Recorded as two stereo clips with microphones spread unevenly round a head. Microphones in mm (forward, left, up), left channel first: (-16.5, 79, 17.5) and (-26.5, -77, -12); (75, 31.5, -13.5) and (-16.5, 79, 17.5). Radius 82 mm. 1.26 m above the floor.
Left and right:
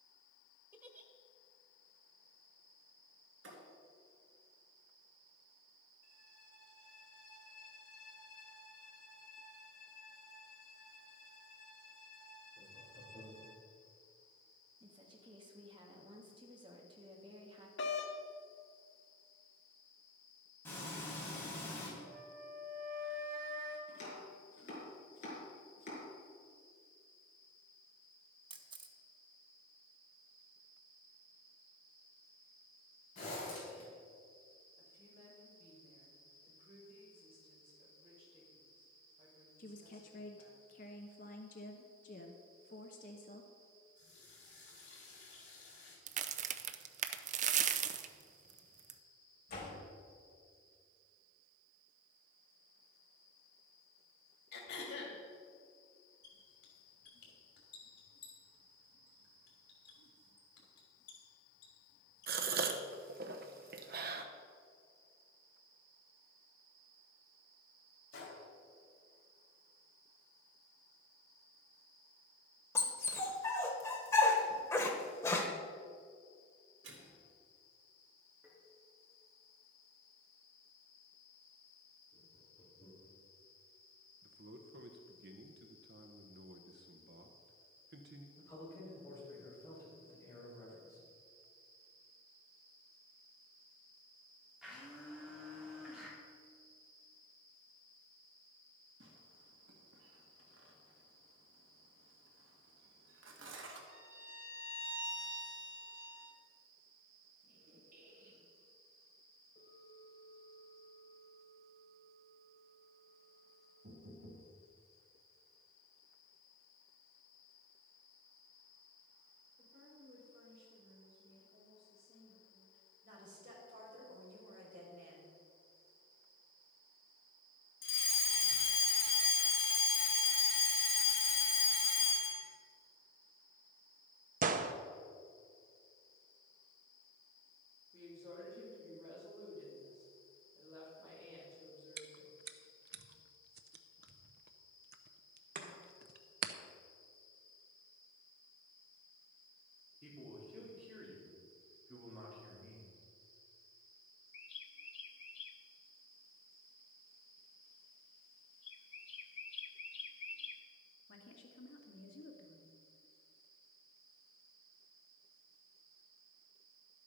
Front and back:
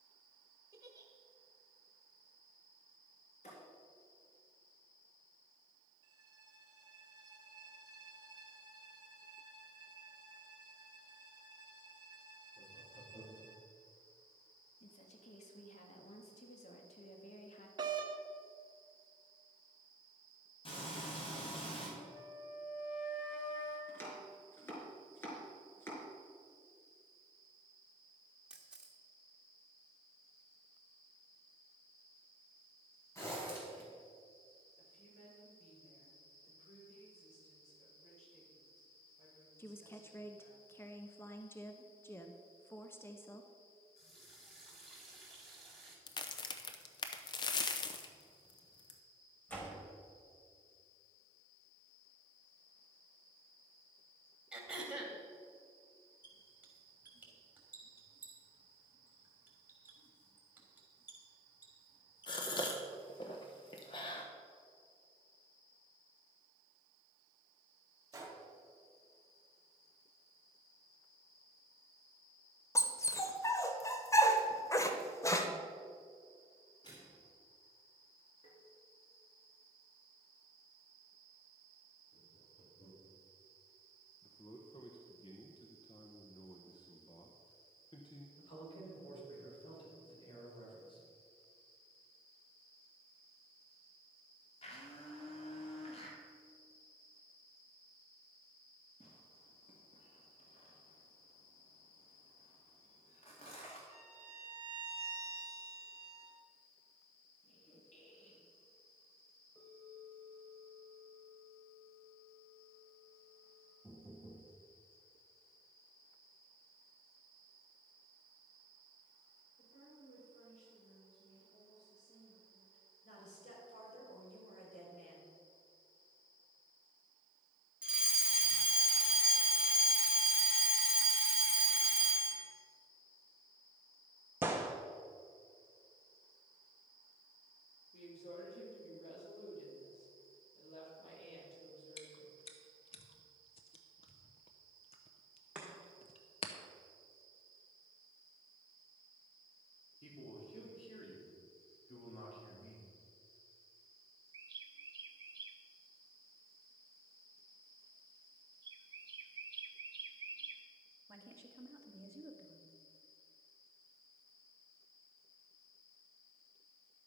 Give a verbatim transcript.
In such a case, we have at once to resort to a very high She was catch rigged, carrying flying jib, jib, fore staysail. The publican and horse breaker felt it with an air of reverence. Not a step farther, or you are a dead man. We exhorted him to be resolute in this, and left my aunt to observe him. People will hear you, who will not hear me. Why can't she come out to me as you have done?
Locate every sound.
0.7 s a giggle: straight behind, 1.2 m
3.4 s a thud: 85° right, 3 m
6.0 s a violin: 110° left, 2.0 m
12.6 s laughter: 20° left, 4 m
14.8 s a woman speaking: 30° right, 1.8 m
17.8 s a doorbell: 100° left, 1.4 m
20.6 s frying: 10° left, 5 m
22.0 s a flute: 60° right, 1.7 m
23.9 s chopping: 45° left, 4.5 m
28.5 s a camera shutter: 155° right, 1.0 m
33.1 s a zipper: 35° left, 5 m
34.8 s a woman speaking: 30° right, 5 m
39.6 s a woman speaking: 40° left, 0.9 m
44.0 s a running tap: 60° left, 4.5 m
46.1 s a crack: 65° right, 0.6 m
49.5 s a door slam: 50° left, 4 m
54.5 s throat clearing: 75° left, 2.5 m
56.2 s a squeak: 85° left, 3 m
62.3 s a gasp: 75° right, 1.0 m
68.1 s a gunshot: 90° left, 3.5 m
72.8 s a dog barking: 40° left, 1.1 m
76.8 s a microwave: 95° right, 2.5 m
78.4 s tapping: 15° right, 2.5 m
82.1 s laughter: 20° left, 3 m
84.2 s a man speaking: 80° right, 1.0 m
88.4 s a man speaking: 10° left, 4.5 m
94.6 s a blender: 5° right, 3 m
99.0 s tearing paper: 85° right, 1.8 m
103.9 s a violin: 100° right, 2 m
107.4 s a squeak: 50° right, 1.7 m
109.5 s a bell: 35° left, 4.5 m
113.8 s knocking: 120° right, 2 m
119.6 s a woman speaking: 35° right, 4 m
123.0 s a woman speaking: 50° right, 5 m
127.8 s a fire alarm: 65° left, 3.5 m
134.4 s a gunshot: 125° right, 0.8 m
137.9 s a woman speaking: 20° right, 3.5 m
142.0 s chewing: 70° right, 0.6 m
145.6 s chopping: 120° right, 1.6 m
150.0 s a man speaking: 10° right, 4 m
154.3 s a bird: 125° left, 0.9 m
161.1 s a woman speaking: 85° left, 2.0 m